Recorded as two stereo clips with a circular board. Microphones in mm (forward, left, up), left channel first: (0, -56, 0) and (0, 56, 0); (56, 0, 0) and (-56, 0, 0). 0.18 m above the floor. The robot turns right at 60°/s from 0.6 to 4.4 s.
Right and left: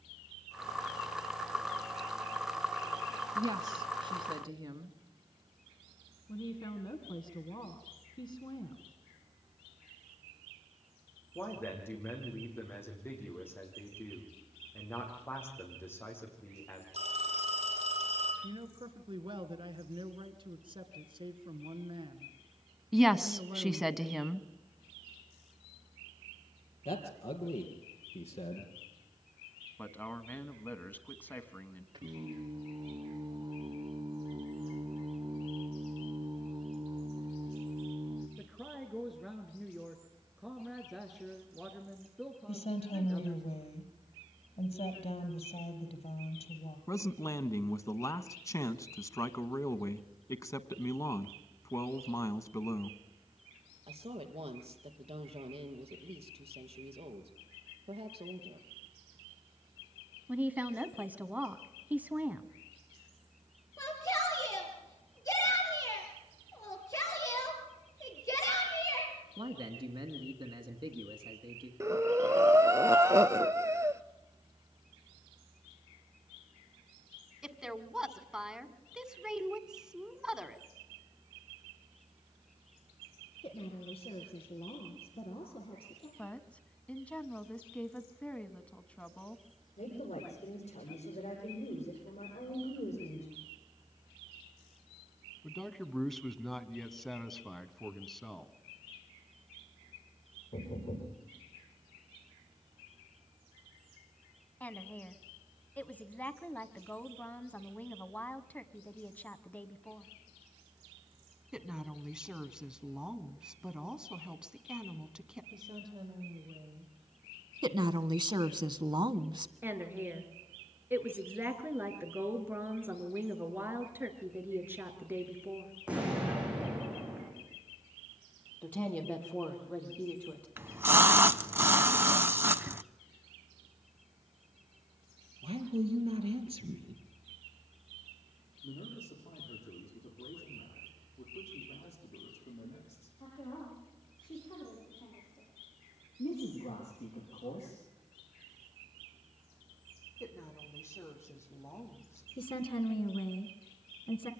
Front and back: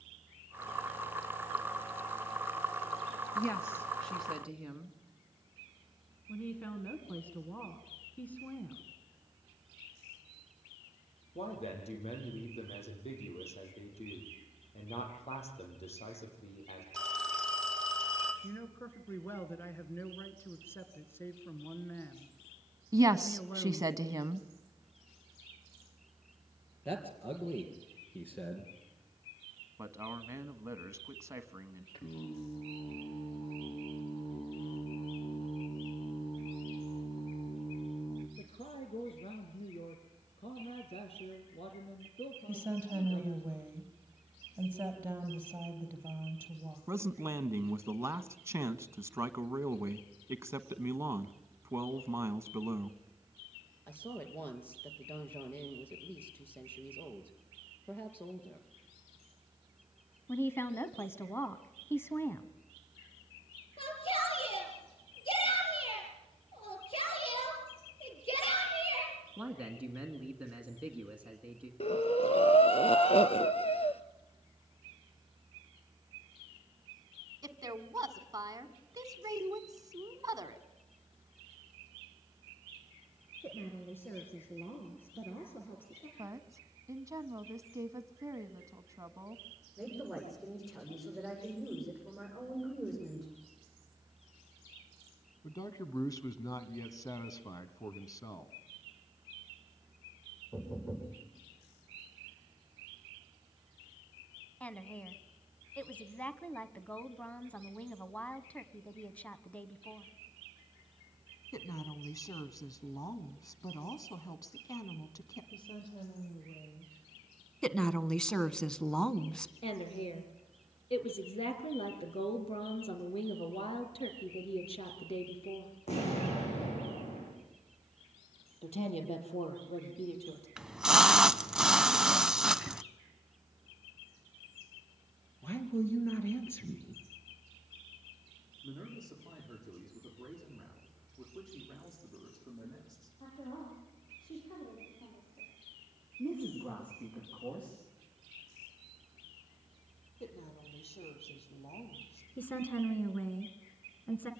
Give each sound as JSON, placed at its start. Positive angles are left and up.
{"t": 3.4, "sound": "a woman speaking", "azimuth_deg": 40, "distance_m": 1.8}
{"t": 6.3, "sound": "a woman speaking", "azimuth_deg": -70, "distance_m": 2.0}
{"t": 11.3, "sound": "a man speaking", "azimuth_deg": -20, "distance_m": 7.0}
{"t": 16.9, "sound": "a phone ringing", "azimuth_deg": 80, "distance_m": 5.0}
{"t": 18.4, "sound": "a man speaking", "azimuth_deg": 65, "distance_m": 2.5}
{"t": 22.9, "sound": "a woman speaking", "azimuth_deg": 175, "distance_m": 1.1}
{"t": 26.9, "sound": "a man speaking", "azimuth_deg": -75, "distance_m": 3.5}
{"t": 29.8, "sound": "a man speaking", "azimuth_deg": -145, "distance_m": 1.4}
{"t": 31.9, "sound": "singing", "azimuth_deg": 45, "distance_m": 5.0}
{"t": 38.4, "sound": "a man speaking", "azimuth_deg": 0, "distance_m": 2.0}
{"t": 42.5, "sound": "a woman speaking", "azimuth_deg": -105, "distance_m": 4.0}
{"t": 46.9, "sound": "a man speaking", "azimuth_deg": -130, "distance_m": 1.2}
{"t": 53.9, "sound": "a woman speaking", "azimuth_deg": 70, "distance_m": 3.5}
{"t": 60.3, "sound": "a woman speaking", "azimuth_deg": 35, "distance_m": 1.0}
{"t": 63.8, "sound": "a shout", "azimuth_deg": -30, "distance_m": 4.5}
{"t": 69.4, "sound": "a man speaking", "azimuth_deg": 105, "distance_m": 1.7}
{"t": 71.8, "sound": "breathing", "azimuth_deg": 25, "distance_m": 0.9}
{"t": 77.4, "sound": "a woman speaking", "azimuth_deg": 170, "distance_m": 1.7}
{"t": 83.4, "sound": "a woman speaking", "azimuth_deg": -65, "distance_m": 3.5}
{"t": 86.2, "sound": "a woman speaking", "azimuth_deg": -155, "distance_m": 1.3}
{"t": 89.8, "sound": "a woman speaking", "azimuth_deg": -90, "distance_m": 9.0}
{"t": 95.4, "sound": "a man speaking", "azimuth_deg": -5, "distance_m": 1.4}
{"t": 100.5, "sound": "knocking", "azimuth_deg": -90, "distance_m": 9.0}
{"t": 104.6, "sound": "a woman speaking", "azimuth_deg": -45, "distance_m": 1.2}
{"t": 111.5, "sound": "a woman speaking", "azimuth_deg": 15, "distance_m": 1.5}
{"t": 115.5, "sound": "a woman speaking", "azimuth_deg": 45, "distance_m": 5.5}
{"t": 117.6, "sound": "a woman speaking", "azimuth_deg": 80, "distance_m": 1.3}
{"t": 119.6, "sound": "a woman speaking", "azimuth_deg": 20, "distance_m": 3.5}
{"t": 125.9, "sound": "an explosion", "azimuth_deg": 10, "distance_m": 10.0}
{"t": 128.6, "sound": "a woman speaking", "azimuth_deg": -15, "distance_m": 5.0}
{"t": 130.6, "sound": "a splash", "azimuth_deg": 105, "distance_m": 0.7}
{"t": 135.4, "sound": "a woman speaking", "azimuth_deg": 65, "distance_m": 3.5}
{"t": 138.6, "sound": "a man speaking", "azimuth_deg": -85, "distance_m": 7.5}
{"t": 143.2, "sound": "a woman speaking", "azimuth_deg": -45, "distance_m": 9.5}
{"t": 146.2, "sound": "a man speaking", "azimuth_deg": -75, "distance_m": 8.5}
{"t": 150.2, "sound": "a woman speaking", "azimuth_deg": -25, "distance_m": 6.0}
{"t": 152.4, "sound": "a woman speaking", "azimuth_deg": -70, "distance_m": 2.5}